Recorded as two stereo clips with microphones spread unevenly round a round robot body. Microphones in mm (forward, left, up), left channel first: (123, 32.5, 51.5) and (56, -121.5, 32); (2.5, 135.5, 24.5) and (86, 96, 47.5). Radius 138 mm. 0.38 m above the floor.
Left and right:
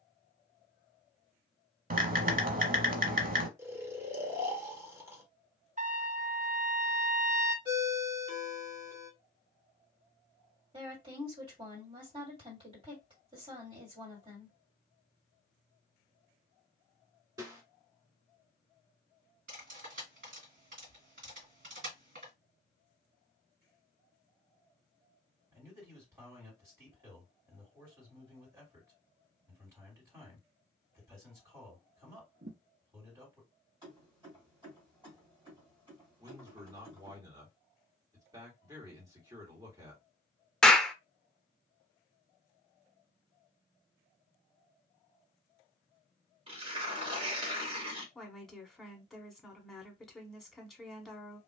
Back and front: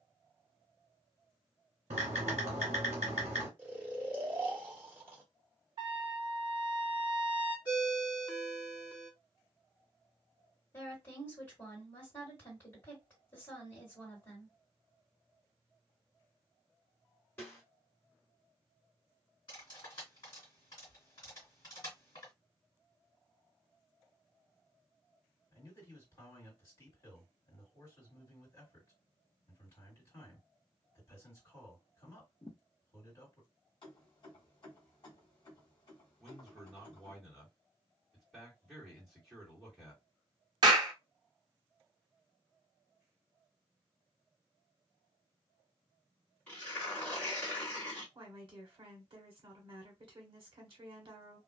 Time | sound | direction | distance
1.9 | typing on a keyboard | 70° right | 0.8 m
3.6 | snoring | 95° right | 1.0 m
5.8 | a trumpet | 80° right | 0.7 m
7.7 | a ringtone | 165° right | 1.7 m
10.7 | a woman speaking | 160° right | 1.9 m
17.4 | a snare drum | 165° right | 1.9 m
19.5 | cutlery clinking | 160° right | 1.9 m
25.5 | a man speaking | 175° right | 1.9 m
32.4 | a thud | 135° right | 0.8 m
33.8 | keys jangling | 175° right | 1.2 m
36.2 | a man speaking | 140° right | 1.5 m
40.6 | a clap | 30° right | 0.7 m
46.5 | tearing paper | 150° right | 1.5 m
48.1 | a woman speaking | 30° right | 1.0 m